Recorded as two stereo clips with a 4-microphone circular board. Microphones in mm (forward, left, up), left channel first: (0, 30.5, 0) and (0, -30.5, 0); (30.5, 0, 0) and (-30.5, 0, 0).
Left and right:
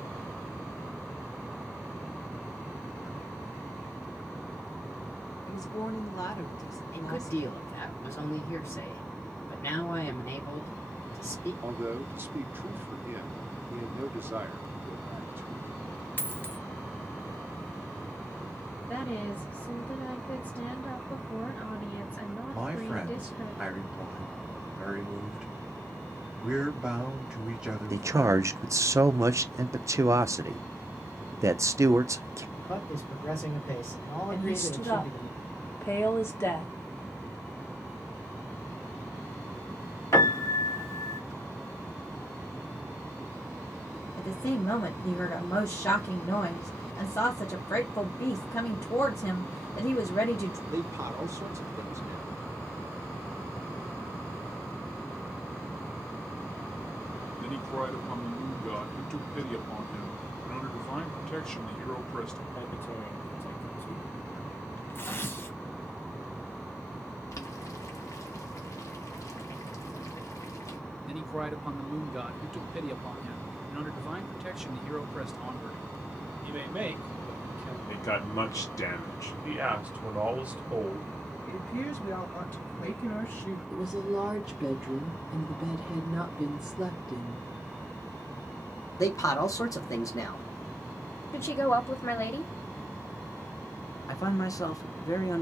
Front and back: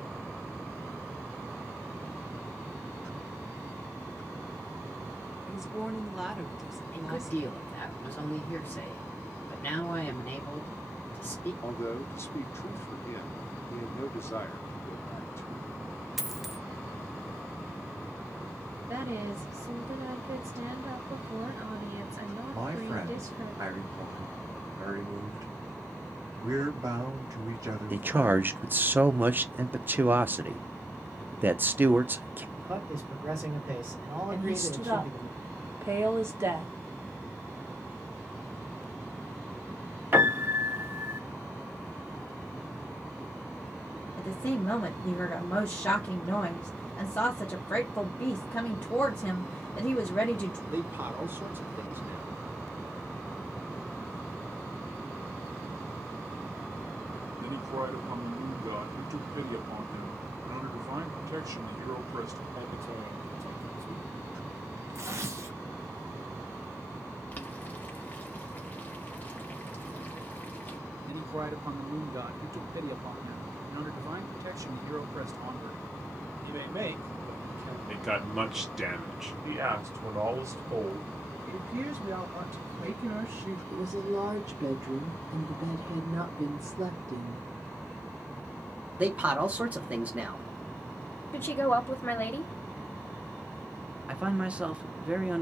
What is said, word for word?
He was born in Lado. A good deal of that was only hearsay, but now I am enabled to speak. Although, to speak truth for him, he had no desire to go back to it. That is, so that I could stand up before an audience and not My friends, I replied, very moved. We're bound to each other. They charged with so much impetuosity that Stewart's pup is progressing apace, and all agree that it should up, be pale as death. At the same moment, he heard a most shocking noise and saw such a frightful beast coming towards him that he was ready to. They pot all sorts of things now. Then he cried upon the moon god, who took pity upon him, and under divine protection the hero pressed him. Then he cried upon the moon god, who took pity upon him, and under divine protection the hero pressed onward. He may make, but it got much damage. He asked when all was told. It appears we ought not to quake in our shoes. It was a large bedroom, and the bed had not been slept in. They pot all sorts of things now. Could she go up with my lady? I find myself very un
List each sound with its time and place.
5.5 s a woman speaking: 95° left, 1.2 m
6.9 s a man speaking: 45° left, 1.6 m
11.6 s a man speaking: 40° right, 0.8 m
16.2 s a dropped coin: 95° left, 0.6 m
18.9 s a woman speaking: 150° left, 1.4 m
22.5 s a man speaking: 170° right, 1.5 m
27.9 s a man speaking: 125° right, 0.5 m
32.6 s a man speaking: 135° left, 1.5 m
34.3 s a woman speaking: 140° left, 1.3 m
40.1 s a piano: 130° left, 1.9 m
44.2 s a woman speaking: 50° left, 0.9 m
50.7 s a man speaking: 125° right, 0.7 m
57.4 s a man speaking: 170° left, 1.1 m
62.5 s tearing paper: 145° left, 0.8 m
67.3 s boiling: 60° left, 1.0 m
71.1 s a man speaking: 170° right, 0.7 m
76.4 s a man speaking: 150° right, 1.1 m
77.9 s a man speaking: 95° left, 1.0 m
79.4 s a man speaking: 150° right, 1.2 m
81.5 s a woman speaking: 145° left, 1.7 m
83.7 s a woman speaking: 170° right, 1.1 m
89.0 s a man speaking: 115° left, 1.1 m
91.3 s a woman speaking: 50° left, 1.0 m
94.1 s a man speaking: 110° left, 0.7 m